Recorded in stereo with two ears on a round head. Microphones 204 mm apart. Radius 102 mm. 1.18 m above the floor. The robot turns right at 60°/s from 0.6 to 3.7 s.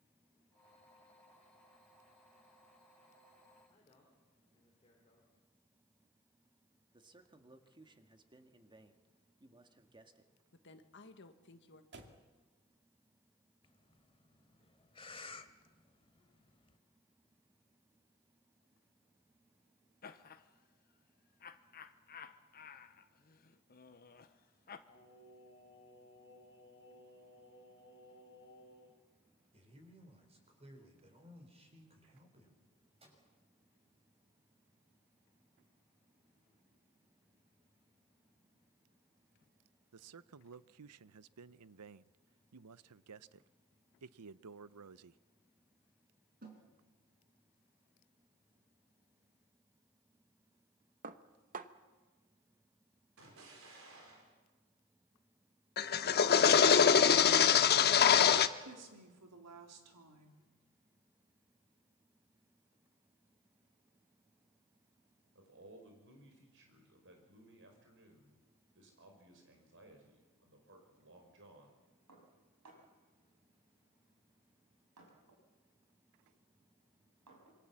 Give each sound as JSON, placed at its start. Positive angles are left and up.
{"t": 3.7, "sound": "a man speaking", "side_deg": 25, "distance_m": 4.5}
{"t": 6.9, "sound": "a man speaking", "side_deg": -20, "distance_m": 1.8}
{"t": 10.5, "sound": "a woman speaking", "side_deg": 50, "distance_m": 1.7}
{"t": 11.9, "sound": "a door slam", "side_deg": -50, "distance_m": 2.0}
{"t": 13.6, "sound": "breathing", "side_deg": 25, "distance_m": 1.1}
{"t": 20.0, "sound": "laughter", "side_deg": 40, "distance_m": 0.9}
{"t": 24.9, "sound": "singing", "side_deg": 45, "distance_m": 8.5}
{"t": 29.5, "sound": "a man speaking", "side_deg": -30, "distance_m": 5.0}
{"t": 33.0, "sound": "a microwave", "side_deg": -25, "distance_m": 6.5}
{"t": 39.9, "sound": "a man speaking", "side_deg": -70, "distance_m": 0.6}
{"t": 46.4, "sound": "a snare drum", "side_deg": -40, "distance_m": 4.5}
{"t": 51.0, "sound": "dishes clattering", "side_deg": -35, "distance_m": 0.9}
{"t": 53.2, "sound": "an explosion", "side_deg": -60, "distance_m": 5.0}
{"t": 55.8, "sound": "a drill", "side_deg": 45, "distance_m": 0.9}
{"t": 58.6, "sound": "a woman speaking", "side_deg": -80, "distance_m": 3.5}
{"t": 65.3, "sound": "a man speaking", "side_deg": -55, "distance_m": 5.5}
{"t": 72.1, "sound": "dishes clattering", "side_deg": -85, "distance_m": 6.0}